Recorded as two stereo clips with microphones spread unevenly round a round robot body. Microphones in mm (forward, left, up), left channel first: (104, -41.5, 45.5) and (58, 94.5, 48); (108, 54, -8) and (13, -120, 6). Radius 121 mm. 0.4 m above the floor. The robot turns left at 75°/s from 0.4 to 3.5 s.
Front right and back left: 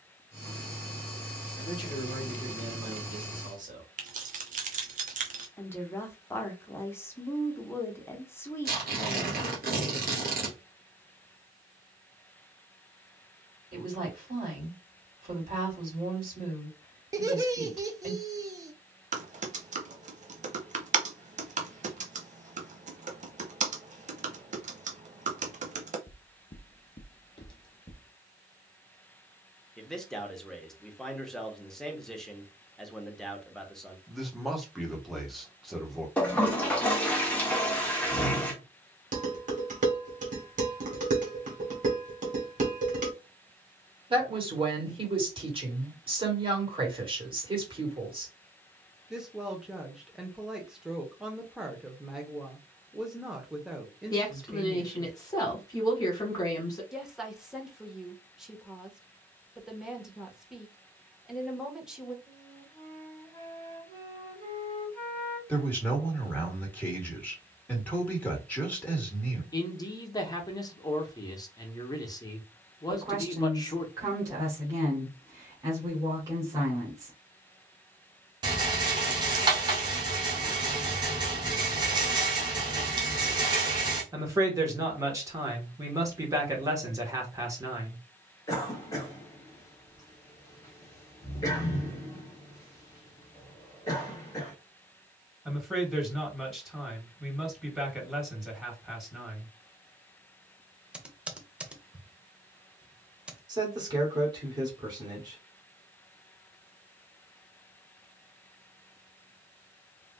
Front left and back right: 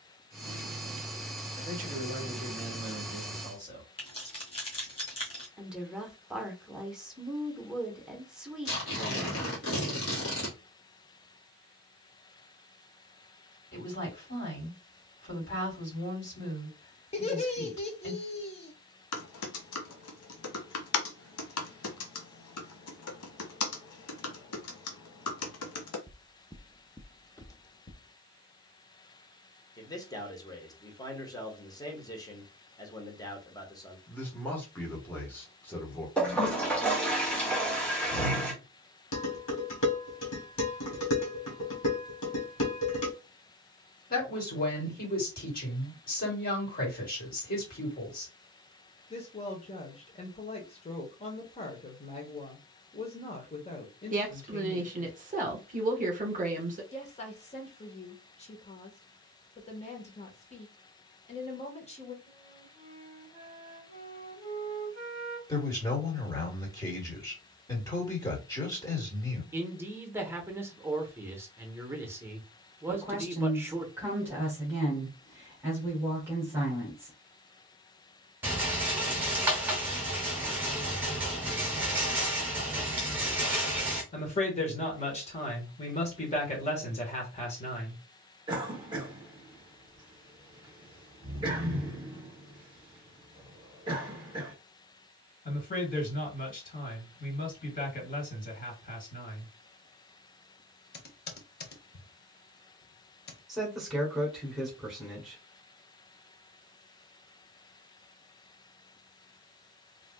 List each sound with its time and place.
1.6 s a man speaking: 110° right, 2 m; by 3.9 s 105° left, 2 m
4.0 s keys jangling: 120° left, 0.7 m
5.6 s a woman speaking: 25° right, 0.9 m
8.7 s tearing paper: 100° left, 1.7 m
13.7 s a woman speaking: 105° left, 2.5 m
17.1 s laughter: 60° left, 0.8 m
19.1 s typing on a keyboard: 70° left, 0.8 m
26.1 s footsteps: 65° right, 0.6 m; by 28.0 s 5° right, 1.4 m
29.8 s a man speaking: 10° left, 1.1 m
34.1 s a man speaking: 15° left, 1.0 m
36.2 s a toilet flushing: 5° right, 1.3 m
39.1 s dishes clattering: 80° left, 1.5 m
44.1 s a woman speaking: 70° left, 1.9 m
49.1 s a woman speaking: 25° left, 0.9 m
54.1 s a woman speaking: 110° right, 1.1 m
56.9 s a woman speaking: 25° left, 1.2 m
62.3 s a flute: 105° left, 2.5 m
65.5 s a man speaking: straight ahead, 1.6 m
69.5 s a man speaking: 45° right, 0.9 m
72.9 s a woman speaking: 165° left, 1.3 m
78.4 s a rattle: 160° left, 0.9 m
84.1 s a man speaking: 55° left, 1.2 m
88.5 s a cough: 75° right, 1.3 m
95.5 s a man speaking: 20° left, 2 m
100.9 s typing on a keyboard: 25° left, 0.8 m
103.5 s a man speaking: 145° left, 1.2 m